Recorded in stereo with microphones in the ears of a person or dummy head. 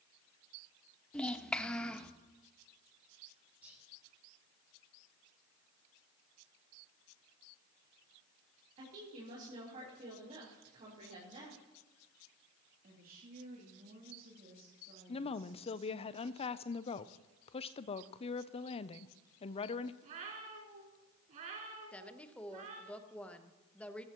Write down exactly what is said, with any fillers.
Lecker. I think you must know Hartfield enough to comprehend that. And the sheer enormity of this. In a moment, Sylvia had unfastened the rope, pushed the boat clear of the landing, and rudder and... seventy-four, Book One, The Return.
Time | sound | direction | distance
1.1 | a child speaking | 5° left (ahead or behind) | 0.9 m
3.6 | whispering | 5° right (ahead or behind) | 2.5 m
8.8 | a woman speaking | 35° right (ahead or behind) | 3.5 m
12.8 | a woman speaking | 50° right (ahead or behind) | 3 m
15.1 | a woman speaking | 30° left (ahead or behind) | 0.5 m
20.0 | a cat meowing | 45° right (ahead or behind) | 2.5 m
21.9 | a woman speaking | 10° left (ahead or behind) | 1.0 m